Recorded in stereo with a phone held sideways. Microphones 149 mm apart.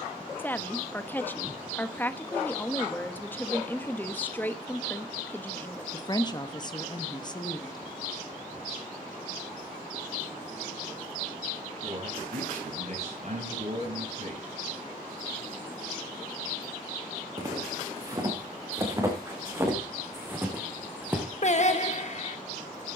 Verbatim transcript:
Savvy, or catchy, are practically the only words which have been introduced straight from print Pidgin English. The French officer and he saluted.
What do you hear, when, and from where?
0.4 s a woman speaking: 15° left (ahead or behind), 1.0 m
5.9 s a woman speaking: 30° left (ahead or behind), 1.0 m
11.8 s a man speaking: 50° right (ahead or behind), 6 m
17.4 s footsteps: 30° right (ahead or behind), 5.5 m; by 21.3 s 10° right (ahead or behind), 3.5 m
21.4 s singing: 50° left (ahead or behind), 1.2 m